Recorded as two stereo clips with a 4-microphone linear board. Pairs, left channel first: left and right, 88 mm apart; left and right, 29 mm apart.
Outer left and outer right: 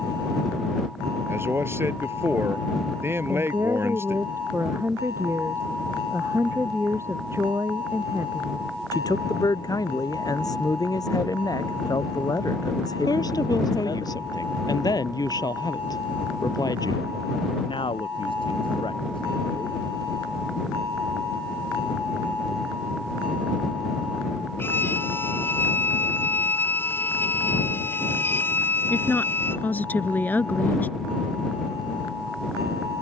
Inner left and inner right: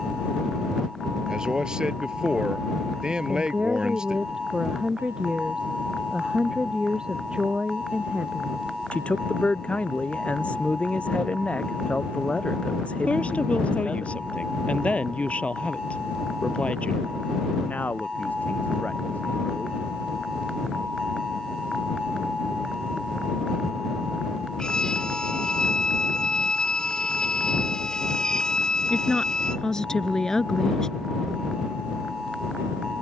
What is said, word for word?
As I said before, them and leghorns... There they lived for a hundred years, a hundred years of joy and happiness. She took the bird kindly, and smoothing his head and neck, felt the letter that was hidden. First I will tell you something, and then you shall have it, replied Juniper. Now look you through correctly, bird. If not positively ugly,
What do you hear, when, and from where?
1.3 s a man speaking: 30° right (ahead or behind)
3.3 s a woman speaking: 30° right (ahead or behind)
8.9 s a man speaking: 45° left (ahead or behind)
13.1 s a woman speaking: 50° left (ahead or behind)
17.6 s a man speaking: 75° left (ahead or behind)
24.6 s a violin: 25° left (ahead or behind)
28.9 s a woman speaking: 20° left (ahead or behind)